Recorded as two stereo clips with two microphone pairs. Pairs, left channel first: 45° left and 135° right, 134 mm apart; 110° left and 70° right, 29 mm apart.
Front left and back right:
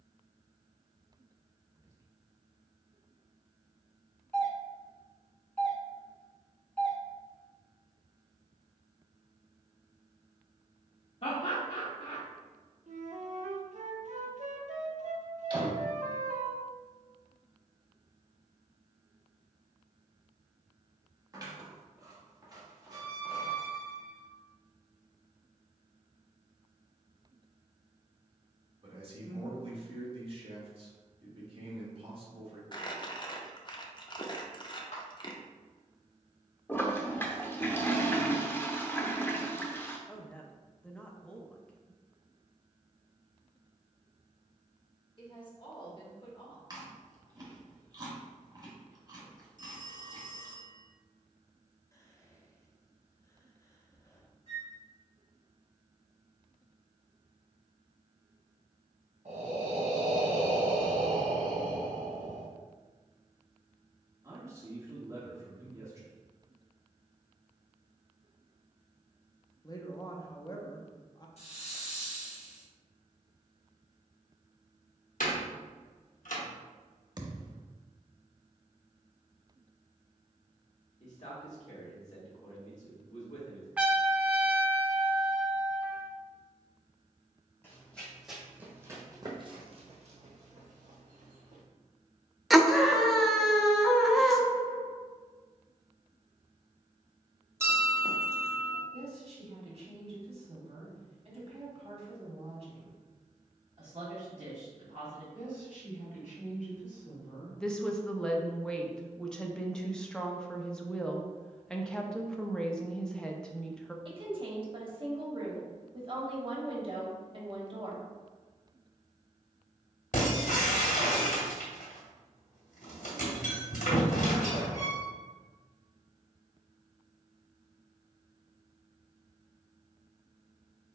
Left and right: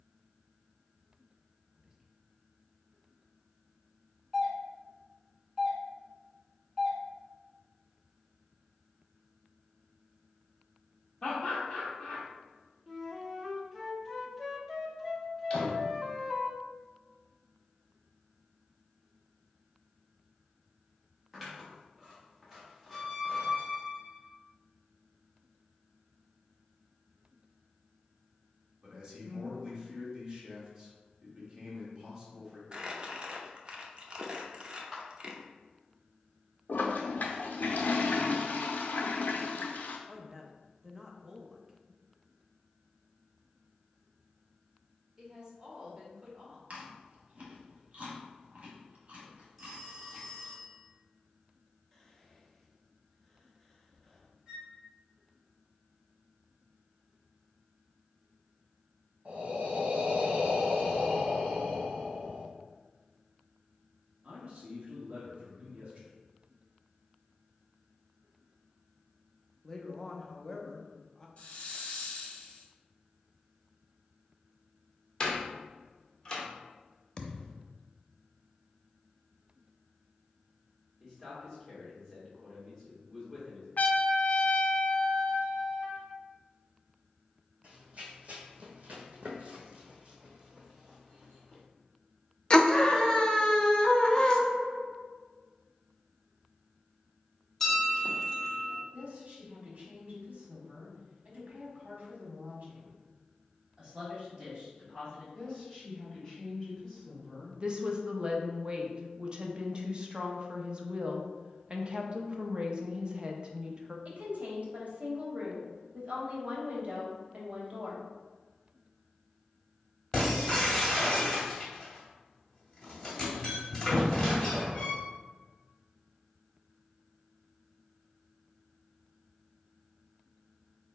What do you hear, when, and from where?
1.7 s whispering: 110° right, 0.6 m
4.3 s a doorbell: 10° right, 0.9 m
11.2 s laughter: 65° left, 0.8 m
12.9 s a flute: 160° right, 0.5 m
15.5 s a door slam: 170° left, 1.1 m
21.3 s scissors: 140° right, 1.2 m
22.9 s a squeak: 175° right, 1.8 m
28.8 s a man speaking: 120° right, 1.3 m
32.7 s crumpling: 10° right, 0.6 m
34.9 s a clap: 20° left, 1.6 m
36.7 s a toilet flushing: 115° left, 0.6 m
40.1 s a woman speaking: 15° right, 0.5 m
45.2 s a woman speaking: straight ahead, 1.4 m
46.7 s chewing: 85° right, 1.3 m
49.6 s a phone ringing: 150° right, 0.9 m
51.9 s whispering: 50° left, 0.8 m
54.5 s a flute: 10° left, 1.9 m
59.2 s breathing: 110° right, 1.3 m
64.2 s a man speaking: 85° right, 0.9 m
69.6 s a woman speaking: 60° left, 0.6 m
71.4 s a hiss: 75° left, 1.0 m
75.2 s a door slam: 50° left, 0.9 m
77.2 s a thud: 170° left, 0.6 m
81.0 s a man speaking: 35° left, 1.4 m
83.8 s a trumpet: 140° left, 0.6 m
87.6 s running footsteps: 25° right, 1.3 m; by 91.6 s 135° right, 1.9 m
92.5 s a scream: 130° left, 0.7 m
97.6 s a bell: straight behind, 0.9 m
98.9 s a woman speaking: 105° right, 1.3 m
103.8 s a man speaking: 125° right, 1.9 m
105.3 s a woman speaking: 45° left, 2.0 m
107.6 s a woman speaking: 30° right, 0.6 m
114.0 s a woman speaking: 90° right, 1.1 m
120.1 s breaking glass: 45° left, 1.8 m
124.7 s a violin: 150° left, 0.9 m